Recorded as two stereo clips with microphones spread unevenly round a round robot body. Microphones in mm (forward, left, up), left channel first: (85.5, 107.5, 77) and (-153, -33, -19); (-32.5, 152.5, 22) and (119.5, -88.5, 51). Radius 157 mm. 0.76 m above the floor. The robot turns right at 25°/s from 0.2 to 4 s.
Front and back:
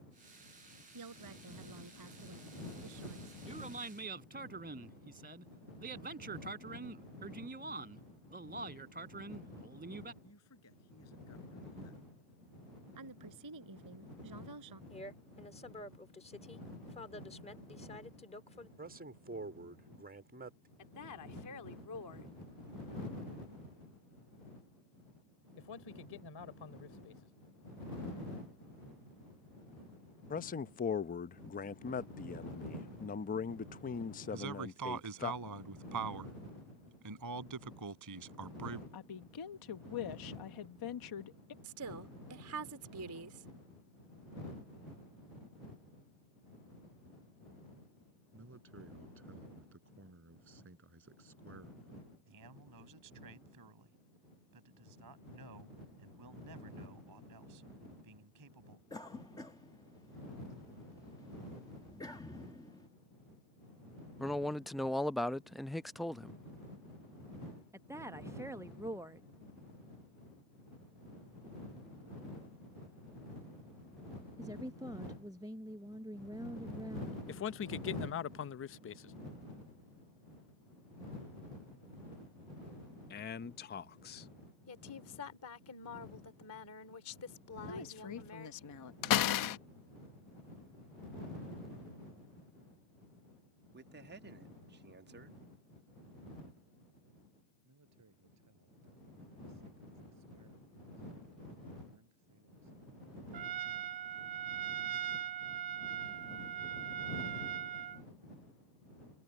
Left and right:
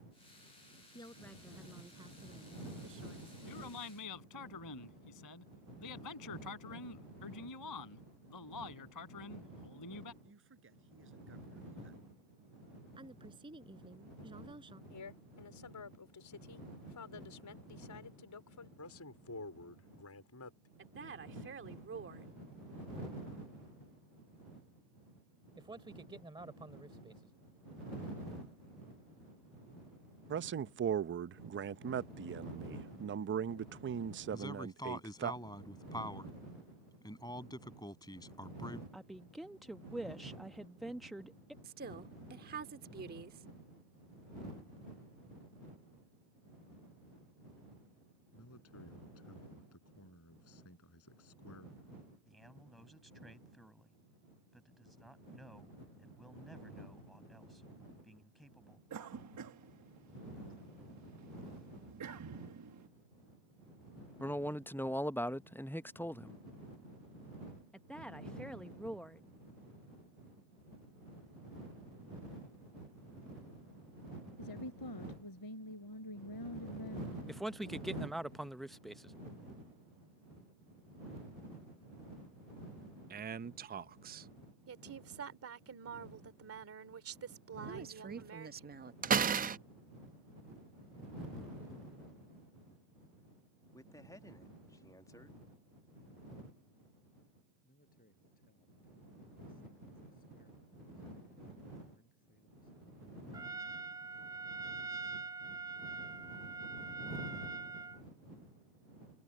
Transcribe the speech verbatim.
The old rector had long passed away. The short... You remind me of Tartarin, he said. The adventure Tartarin urging you on. The lawyer Tartarin holding you back. You forget he is a government. On the preceding evening, Jean Valjean... Here, in a suburb of the city, Father de Smet decided to dock for... Pressing forward, Grant met... At that, I fairly roared. If once we could get him out upon the roof spaces... Pressing forward, Grant met the enemy, numbering between seven and eight. Every thought is allied with power, and all difficulties are brave. I begin to wish I had ventured... Still, it has its beauties. Military hotel at the corner of Saint Isaac's Square. The animal knows its trade thoroughly, but it does not know and will never know aught else, being incapable. Ronald wanted to know all about it, and Hicks told him. At that, I fairly roared. His every thought was vainly wandering round and round. If once we could get them out upon the roof spaces. And talks. Yetive sat back and marveled at the manner in which this blind I was freed from this mallet. With the head in it, she answered. Military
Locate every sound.
0.9 s a woman speaking: 160° right; by 3.4 s 100° right
3.5 s a man speaking: 140° left; by 10.1 s 155° left
10.2 s a man speaking: 10° right
13.0 s a woman speaking: 135° right
14.9 s a woman speaking: 105° left
18.8 s a man speaking: 160° left
20.8 s a woman speaking: 10° right
25.6 s a man speaking: 15° left
30.3 s a man speaking: 40° right
34.3 s a man speaking: 160° right
38.9 s a woman speaking: 35° left
41.6 s a woman speaking: 120° right
48.3 s a man speaking: 170° left
52.2 s a man speaking: 150° right
58.9 s a cough: 60° right
64.2 s a man speaking: straight behind
67.7 s a woman speaking: 165° right
74.4 s a woman speaking: 135° left
77.3 s a man speaking: 50° left
83.1 s a man speaking: 30° right
84.7 s a woman speaking: 20° right
87.7 s a woman speaking: 5° right
89.0 s a door slam: 5° left
93.7 s a man speaking: 165° right
97.6 s a man speaking: 175° right
103.3 s a trumpet: 135° right